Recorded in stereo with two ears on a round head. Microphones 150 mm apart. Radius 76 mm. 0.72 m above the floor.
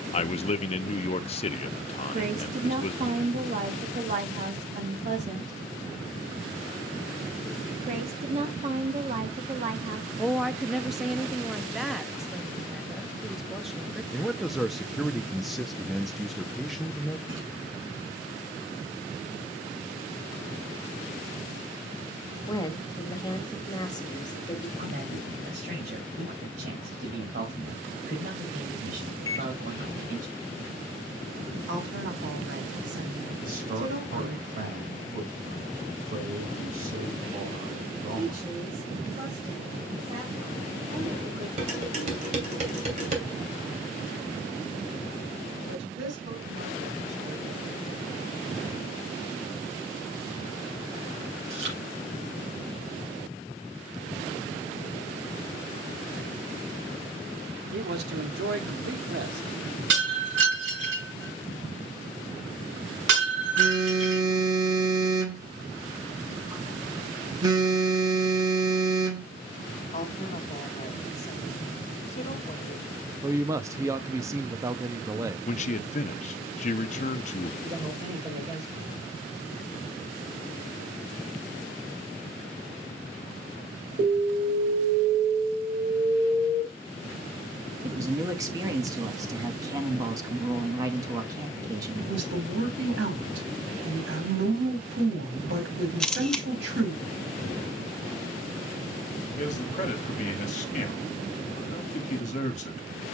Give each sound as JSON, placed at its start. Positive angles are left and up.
{"t": 0.1, "sound": "a man speaking", "side_deg": 35, "distance_m": 0.6}
{"t": 2.1, "sound": "a woman speaking", "side_deg": -40, "distance_m": 1.7}
{"t": 7.8, "sound": "a woman speaking", "side_deg": -40, "distance_m": 1.3}
{"t": 10.2, "sound": "a woman speaking", "side_deg": 0, "distance_m": 0.5}
{"t": 14.1, "sound": "a man speaking", "side_deg": 0, "distance_m": 0.6}
{"t": 17.3, "sound": "a splash", "side_deg": -75, "distance_m": 2.5}
{"t": 22.5, "sound": "a woman speaking", "side_deg": 25, "distance_m": 1.2}
{"t": 24.8, "sound": "a man speaking", "side_deg": -65, "distance_m": 3.5}
{"t": 29.3, "sound": "a microwave", "side_deg": 20, "distance_m": 0.6}
{"t": 31.7, "sound": "a woman speaking", "side_deg": -75, "distance_m": 2.5}
{"t": 33.4, "sound": "a man speaking", "side_deg": -50, "distance_m": 4.0}
{"t": 38.1, "sound": "a woman speaking", "side_deg": -30, "distance_m": 3.0}
{"t": 41.6, "sound": "dishes clattering", "side_deg": -40, "distance_m": 2.5}
{"t": 45.7, "sound": "a woman speaking", "side_deg": -70, "distance_m": 6.0}
{"t": 51.4, "sound": "chewing", "side_deg": -65, "distance_m": 5.0}
{"t": 57.7, "sound": "a man speaking", "side_deg": -65, "distance_m": 1.4}
{"t": 59.9, "sound": "breaking glass", "side_deg": -85, "distance_m": 5.0}
{"t": 63.6, "sound": "a phone buzzing", "side_deg": -25, "distance_m": 1.3}
{"t": 69.9, "sound": "a woman speaking", "side_deg": 40, "distance_m": 1.5}
{"t": 73.2, "sound": "a man speaking", "side_deg": -20, "distance_m": 0.5}
{"t": 75.5, "sound": "a man speaking", "side_deg": 45, "distance_m": 0.6}
{"t": 77.6, "sound": "a man speaking", "side_deg": -25, "distance_m": 3.5}
{"t": 84.0, "sound": "an alarm", "side_deg": -55, "distance_m": 4.0}
{"t": 87.8, "sound": "a man speaking", "side_deg": -20, "distance_m": 1.0}
{"t": 92.0, "sound": "a woman speaking", "side_deg": -80, "distance_m": 4.0}
{"t": 96.0, "sound": "a camera shutter", "side_deg": 5, "distance_m": 0.7}
{"t": 99.4, "sound": "a man speaking", "side_deg": 45, "distance_m": 1.5}